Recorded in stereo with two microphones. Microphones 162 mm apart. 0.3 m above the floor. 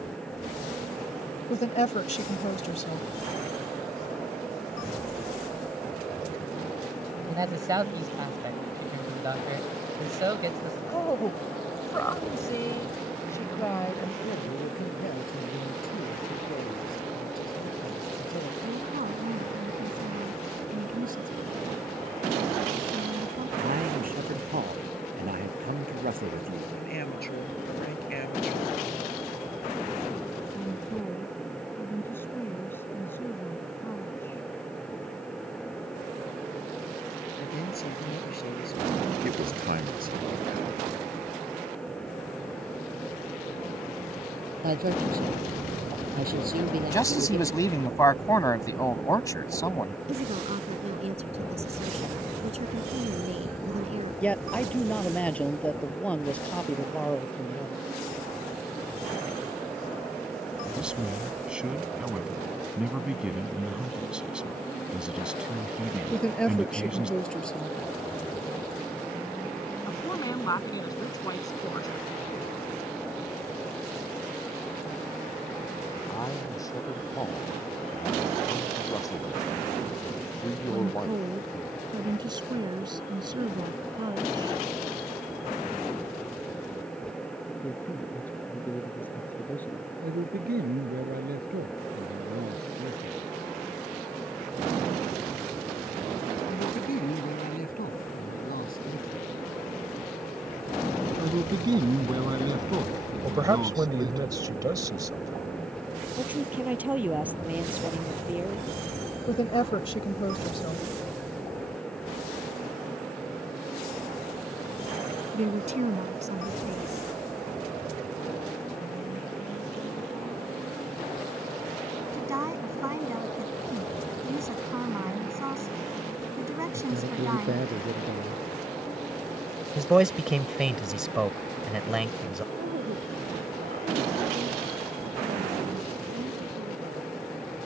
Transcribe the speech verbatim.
With an effort she composed herself. It has a southeast aspect, returned the doctor, and so gets us. Oh, Phronsie! She cried, and Edward comparatively intuitive gaze I am Shepherd Hall, and I have come to wrestle with you, an amateur, a rank amateur. Again, something that you say is it was timeless. I thought you said I should soon be. Just as he was leaving the far corner of the old orchard, someone. Isabel offered no answer to this assertion, which her companion made with an air. Yet I do not imagine that the one was copied or borrowed from the other. This man should, however, never be given in the hunting season, as it is too heavy. With an effort, she composed herself. A poor man laughing at his rich wife's sport. I am Shepherd Hall, and I have come to wrestle with you. Free your wife. Cold, cut into squares and serve up hard. To feed the date of this expedition. I will begin where I left off in our last meeting. I will begin where I left off in our last meeting. I will begin where I left off. Or perhaps Wendy admits she does see something. What truth can I tell you? Asked the man, sweating with fear. With an effort, she composed herself. There were tear marks on her face. To dye a fine, delicate pink, use a carmine saucer. The directions for dyeing. His voice became faint as he spoke, and at length exhausted.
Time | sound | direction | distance
1.5 | a woman speaking | 45° left (ahead or behind) | ?
7.3 | a man speaking | 25° right (ahead or behind) | ?
10.9 | a woman speaking | 20° left (ahead or behind) | ?
14.2 | a man speaking | 65° left (ahead or behind) | ?
18.6 | a woman speaking | 55° right (ahead or behind) | ?
23.6 | a man speaking | 60° right (ahead or behind) | ?
26.8 | a man speaking | 80° left | ?
30.5 | a woman speaking | 15° left (ahead or behind) | ?
37.4 | a man speaking | 75° left (ahead or behind) | ?
39.2 | a man speaking | 60° right (ahead or behind) | ?
44.6 | a man speaking | 65° right (ahead or behind) | ?
46.9 | a man speaking | 20° left (ahead or behind) | ?
50.1 | a woman speaking | 40° right (ahead or behind) | ?
54.2 | a man speaking | 10° left (ahead or behind) | ?
60.8 | a man speaking | 5° right (ahead or behind) | ?
66.1 | a woman speaking | 5° left (ahead or behind) | ?
69.9 | a woman speaking | 25° left (ahead or behind) | ?
76.1 | a man speaking | 20° left (ahead or behind) | ?
80.7 | a woman speaking | 25° right (ahead or behind) | ?
87.6 | a man speaking | 10° left (ahead or behind) | ?
90.0 | a man speaking | 75° right (ahead or behind) | ?
96.5 | a man speaking | 65° left (ahead or behind) | ?
101.2 | a man speaking | 25° right (ahead or behind) | ?
103.2 | a man speaking | 20° right (ahead or behind) | ?
106.2 | a woman speaking | 10° right (ahead or behind) | ?
109.3 | a woman speaking | 35° left (ahead or behind) | ?
115.3 | a woman speaking | 45° right (ahead or behind) | ?
122.1 | a woman speaking | 15° right (ahead or behind) | ?
126.7 | a man speaking | 70° right (ahead or behind) | ?
129.8 | a man speaking | 5° right (ahead or behind) | ?
132.5 | a woman speaking | 85° right | ?